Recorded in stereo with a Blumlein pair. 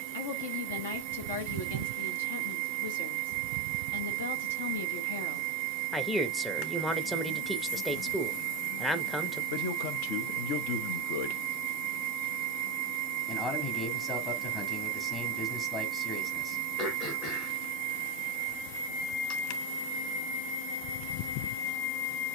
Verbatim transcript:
I will give you the knife to guard you against the enchantment of wizards, and the bell to tell me of your peril. I heard, sir, you wanted somebody to teach the state school, and I'm come to... But he'll come too, and you'll do him good. In autumn he gave himself up to hunting with the same business-like seriousness.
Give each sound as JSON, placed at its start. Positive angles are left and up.
{"t": 0.1, "sound": "a woman speaking", "azimuth_deg": 55, "distance_m": 1.7}
{"t": 5.9, "sound": "a man speaking", "azimuth_deg": 5, "distance_m": 0.9}
{"t": 9.5, "sound": "a man speaking", "azimuth_deg": 45, "distance_m": 1.0}
{"t": 13.3, "sound": "a man speaking", "azimuth_deg": 20, "distance_m": 2.5}
{"t": 16.8, "sound": "throat clearing", "azimuth_deg": 35, "distance_m": 4.0}